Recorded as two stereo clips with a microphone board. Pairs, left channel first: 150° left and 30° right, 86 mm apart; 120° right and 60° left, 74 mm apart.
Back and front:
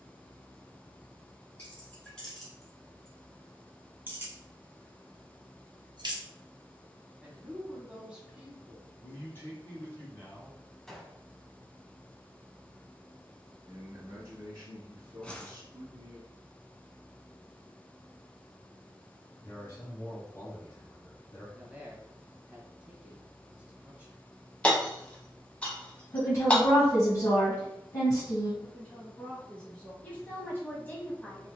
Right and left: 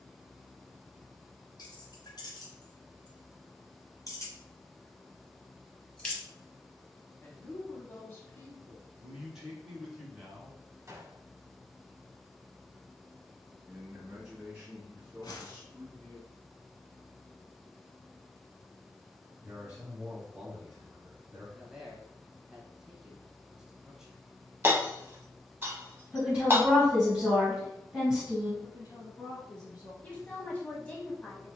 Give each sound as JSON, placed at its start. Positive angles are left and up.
{"t": 1.6, "sound": "keys jangling", "azimuth_deg": -140, "distance_m": 1.9}
{"t": 7.2, "sound": "a woman speaking", "azimuth_deg": -100, "distance_m": 1.2}
{"t": 9.0, "sound": "a man speaking", "azimuth_deg": 135, "distance_m": 1.1}
{"t": 10.9, "sound": "a gunshot", "azimuth_deg": 65, "distance_m": 0.6}
{"t": 13.7, "sound": "a man speaking", "azimuth_deg": -5, "distance_m": 1.3}
{"t": 15.2, "sound": "a whoosh", "azimuth_deg": -135, "distance_m": 0.6}
{"t": 19.4, "sound": "a man speaking", "azimuth_deg": 125, "distance_m": 1.2}
{"t": 21.6, "sound": "a man speaking", "azimuth_deg": -10, "distance_m": 0.9}
{"t": 24.6, "sound": "hammering", "azimuth_deg": 85, "distance_m": 0.8}
{"t": 26.1, "sound": "a woman speaking", "azimuth_deg": 135, "distance_m": 1.8}
{"t": 28.6, "sound": "a woman speaking", "azimuth_deg": -135, "distance_m": 1.8}
{"t": 30.0, "sound": "a woman speaking", "azimuth_deg": -170, "distance_m": 1.2}